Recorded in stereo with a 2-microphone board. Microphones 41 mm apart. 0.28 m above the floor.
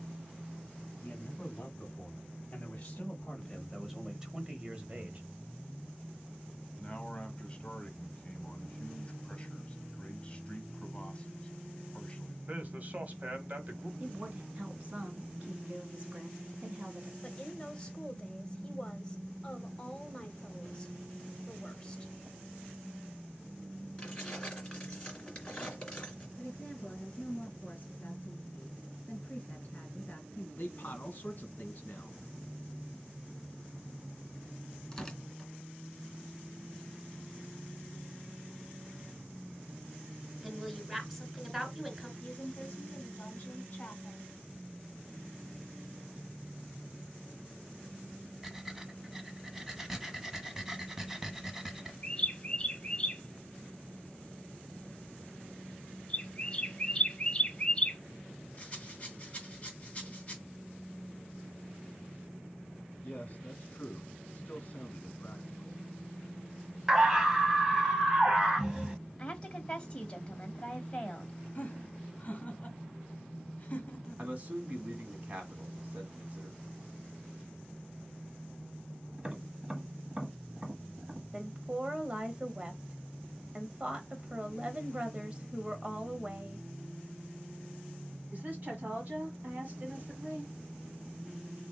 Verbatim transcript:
He had never loved before, and there was still a part of him that was only twenty years of age. An hour after starting, we came on huge pressures in great street crevasses, partially. There's the saucepan, not the group. It would help some, keep Billy's breath and held it. But in those school days, he was, of all my fellows, the worst. An example has no more force without sympathy than precept has without feeling. They pot all sorts of things now. And will you rap something about you and confusing Thursday in the dungeon chapel? Yes, that's true. Still sounded impractical. I have to confess to you, gentlemen, that I have failed. I must soon be leaving the capital, said the visitor. Then poor Eliza wept, and thought of her eleven brothers who were all away. Is this Chatalja? I asked innocently.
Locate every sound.
1.0 s a man speaking: 45° left (ahead or behind), 2 m; by 5.3 s 35° right (ahead or behind), 1.4 m
6.8 s a man speaking: 25° left (ahead or behind), 1.4 m
12.5 s a man speaking: 40° right (ahead or behind), 1.4 m
14.0 s a woman speaking: 30° right (ahead or behind), 2.5 m
17.2 s a woman speaking: 20° left (ahead or behind), 1.5 m
24.0 s keys jangling: 20° left (ahead or behind), 2.5 m
26.4 s a woman speaking: 40° left (ahead or behind), 3 m
30.6 s a man speaking: 45° left (ahead or behind), 2 m
34.9 s tearing paper: 15° left (ahead or behind), 1.8 m
40.4 s a woman speaking: 5° right (ahead or behind), 2.5 m
42.2 s a woman speaking: 30° left (ahead or behind), 3 m
48.4 s breathing: 10° right (ahead or behind), 0.9 m
52.0 s a bird: 25° left (ahead or behind), 0.7 m
58.6 s a rattle: 25° left (ahead or behind), 3 m
63.0 s a man speaking: 40° left (ahead or behind), 2.5 m
66.9 s a scream: 15° right (ahead or behind), 1.6 m
69.2 s a woman speaking: 25° left (ahead or behind), 1.4 m
71.5 s laughter: 35° left (ahead or behind), 2 m
74.2 s a man speaking: 30° right (ahead or behind), 1.7 m
79.1 s tapping: 20° right (ahead or behind), 1.6 m
81.3 s a woman speaking: 25° right (ahead or behind), 1.3 m
88.3 s a woman speaking: 40° right (ahead or behind), 1.8 m